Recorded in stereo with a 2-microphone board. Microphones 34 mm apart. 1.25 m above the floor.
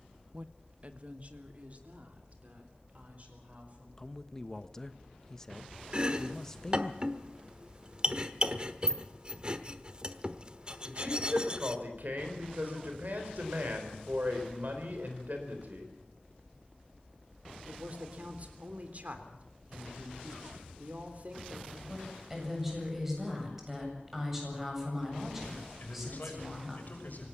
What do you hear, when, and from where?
0.3 s a woman speaking: 35° right (ahead or behind), 0.6 m; by 3.9 s 45° right (ahead or behind), 5.5 m
4.0 s a man speaking: 15° left (ahead or behind), 1.1 m
5.9 s chopping: 25° right (ahead or behind), 1.1 m
10.8 s a man speaking: 55° right (ahead or behind), 4.5 m
17.7 s a man speaking: 45° right (ahead or behind), 3 m
21.9 s a woman speaking: 10° right (ahead or behind), 8 m
25.8 s a man speaking: 60° left (ahead or behind), 6 m